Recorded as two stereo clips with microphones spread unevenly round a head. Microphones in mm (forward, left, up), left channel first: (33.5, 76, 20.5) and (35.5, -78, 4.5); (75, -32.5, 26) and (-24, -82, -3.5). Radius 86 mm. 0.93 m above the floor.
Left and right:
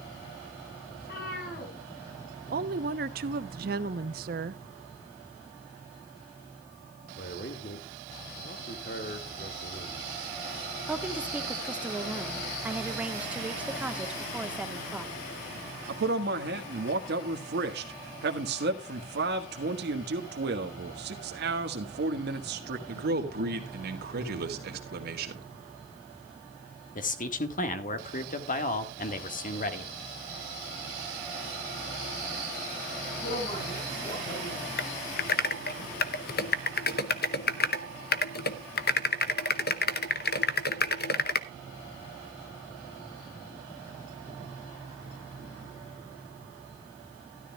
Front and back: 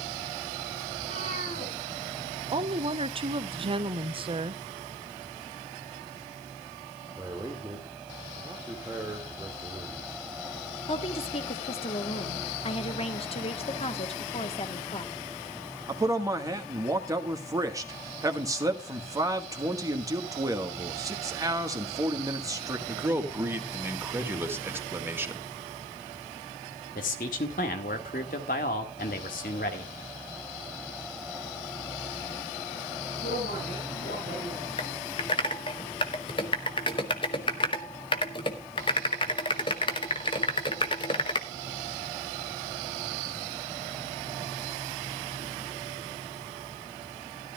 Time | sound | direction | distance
1.0 | a cat meowing | 70° left | 4.5 m
2.5 | a woman speaking | 120° right | 0.8 m
7.2 | a man speaking | 130° left | 2.0 m
10.9 | a woman speaking | 10° right | 1.7 m
15.9 | a man speaking | 95° right | 1.5 m
22.9 | a man speaking | 90° right | 2.5 m
26.9 | a man speaking | 55° left | 1.7 m
33.1 | a man speaking | 50° left | 6.5 m
34.8 | typing on a keyboard | 90° left | 0.8 m